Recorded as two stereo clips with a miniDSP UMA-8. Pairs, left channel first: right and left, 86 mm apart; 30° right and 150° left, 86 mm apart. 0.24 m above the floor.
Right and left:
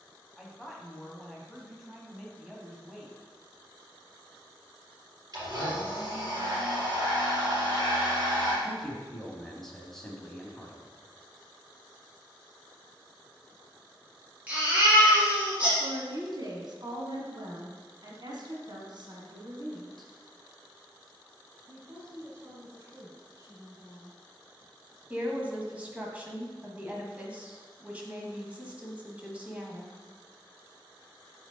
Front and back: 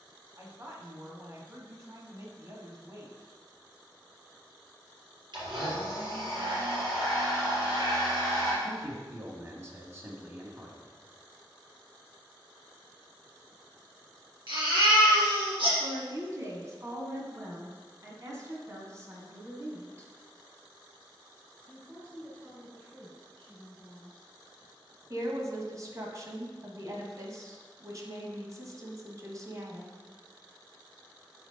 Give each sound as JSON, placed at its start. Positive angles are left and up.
{"t": 0.4, "sound": "a woman speaking", "azimuth_deg": 175, "distance_m": 1.8}
{"t": 5.3, "sound": "a blender", "azimuth_deg": 130, "distance_m": 3.5}
{"t": 8.6, "sound": "a man speaking", "azimuth_deg": -175, "distance_m": 1.5}
{"t": 14.5, "sound": "a baby crying", "azimuth_deg": 160, "distance_m": 3.5}
{"t": 15.8, "sound": "a woman speaking", "azimuth_deg": 105, "distance_m": 2.0}
{"t": 21.7, "sound": "a woman speaking", "azimuth_deg": 40, "distance_m": 2.5}
{"t": 25.1, "sound": "a woman speaking", "azimuth_deg": 155, "distance_m": 1.5}